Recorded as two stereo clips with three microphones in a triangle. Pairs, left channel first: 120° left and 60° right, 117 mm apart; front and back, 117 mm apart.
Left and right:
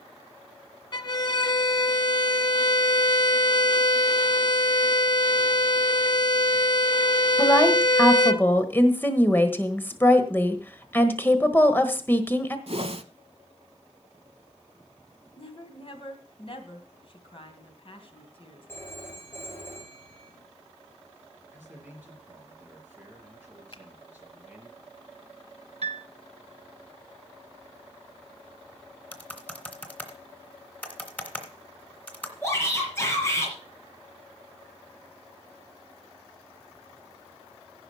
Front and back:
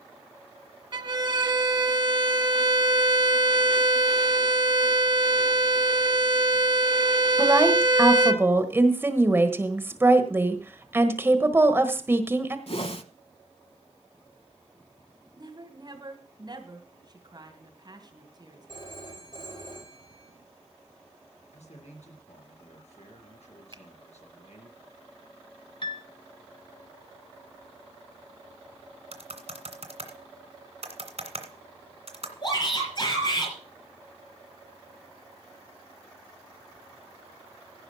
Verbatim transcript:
Polite, affable, insinuating, sprightly, and capable of speaking and... Never, never, never, she cried in a passion of tears. As the ancient called their fair mutual resemblance of wind. What are you doing?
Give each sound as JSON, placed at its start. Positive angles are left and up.
{"t": 0.9, "sound": "a violin", "azimuth_deg": 150, "distance_m": 0.6}
{"t": 7.4, "sound": "a woman speaking", "azimuth_deg": 155, "distance_m": 1.3}
{"t": 12.7, "sound": "a whoosh", "azimuth_deg": -30, "distance_m": 0.8}
{"t": 15.4, "sound": "a woman speaking", "azimuth_deg": 140, "distance_m": 2.5}
{"t": 18.7, "sound": "a phone ringing", "azimuth_deg": 50, "distance_m": 4.5}
{"t": 21.5, "sound": "a man speaking", "azimuth_deg": 15, "distance_m": 4.5}
{"t": 23.7, "sound": "a finger snap", "azimuth_deg": 145, "distance_m": 1.1}
{"t": 25.8, "sound": "a piano", "azimuth_deg": -40, "distance_m": 0.8}
{"t": 29.1, "sound": "typing on a keyboard", "azimuth_deg": -165, "distance_m": 2.0}
{"t": 32.4, "sound": "a shout", "azimuth_deg": 45, "distance_m": 4.0}